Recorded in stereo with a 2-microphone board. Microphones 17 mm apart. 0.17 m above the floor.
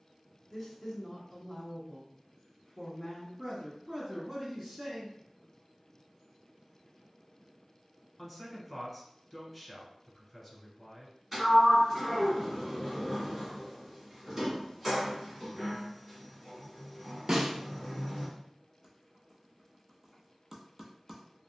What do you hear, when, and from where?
0.5 s a woman speaking: 15° left (ahead or behind), 1.8 m
3.4 s a man speaking: 15° right (ahead or behind), 1.3 m
8.2 s a man speaking: 10° left (ahead or behind), 1.1 m
11.3 s a sliding door: 10° right (ahead or behind), 1.4 m
17.3 s a snare drum: 30° right (ahead or behind), 0.9 m
18.8 s typing on a keyboard: 15° right (ahead or behind), 0.8 m